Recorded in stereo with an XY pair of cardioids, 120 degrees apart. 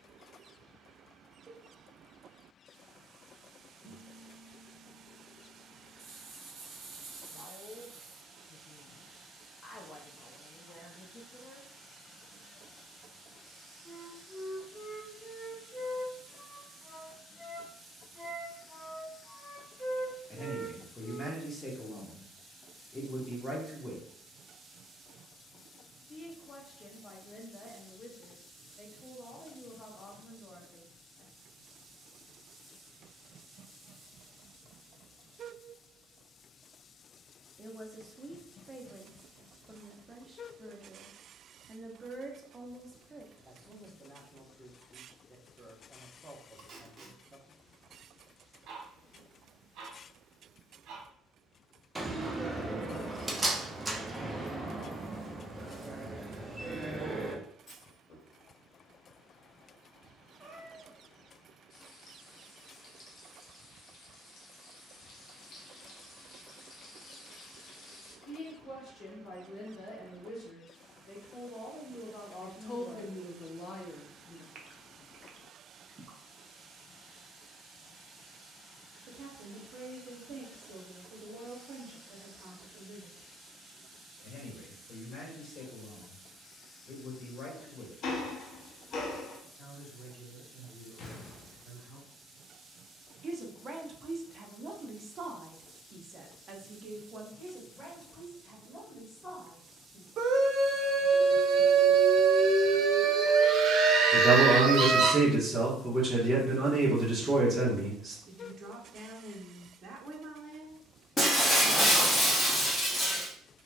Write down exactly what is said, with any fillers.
I wasn't going anywhere in particular. At any rate, for humanity's sake alone, it would be right to wait. Being questioned by Glinda and the wizard, they told all they knew about Ozma and Dorothy. There was a sweet fragrance from the French verger, and the birds almost heard it. As soon as the national cruise reached Pittsburgh on the twelfth of December, Being questioned by Glinda and the wizard, they told all they knew about Ozma. I told him he was a liar. The captain praised and thanked Sylvia for the loyal friendship that had come with the wizard. At any rate, for humanity's sake alone, it would be right to wait. Sound is regular and real. And how? Here's a grand place that had a lovely side, he said, as he gave one. Here's a grand place that had a lovely side. The double army which had saved itself, but which had yet been unable to destroy its enemies. Did you drop down in that way, my lad?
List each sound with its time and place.
1.5 s a cowbell: 5° right, 0.7 m
3.8 s a guitar: 45° left, 1.2 m
6.0 s a rattle: 55° right, 1.8 m
7.3 s a woman speaking: 40° left, 0.5 m
13.8 s a flute: 5° left, 0.6 m
20.3 s a man speaking: 20° left, 1.1 m
26.1 s a woman speaking: 35° left, 1.1 m
37.6 s a woman speaking: 10° right, 0.8 m
43.5 s a man speaking: 5° right, 1.1 m
46.6 s tape being pulled: 30° right, 0.9 m
48.7 s ticking: 60° right, 1.3 m
52.0 s a door slam: 5° right, 0.7 m
57.7 s a clunk: 55° left, 1.9 m
60.4 s a cat meowing: 25° left, 1.8 m
61.7 s frying: 60° left, 0.9 m
68.2 s a woman speaking: 50° left, 1.5 m
72.4 s a woman speaking: 50° left, 0.7 m
74.5 s a gasp: 45° right, 0.7 m
79.1 s a woman speaking: 65° right, 0.8 m
84.2 s a man speaking: 55° left, 1.8 m
88.0 s ticking: 65° left, 0.5 m
89.5 s a man speaking: 35° left, 1.7 m
91.0 s an explosion: 60° left, 0.8 m
93.2 s a woman speaking: 30° right, 0.8 m
97.4 s a woman speaking: 20° left, 1.9 m
100.2 s a scream: 55° right, 0.8 m
104.1 s a man speaking: 10° right, 1.2 m
108.3 s a woman speaking: 35° right, 1.1 m
111.2 s breaking glass: 30° left, 1.3 m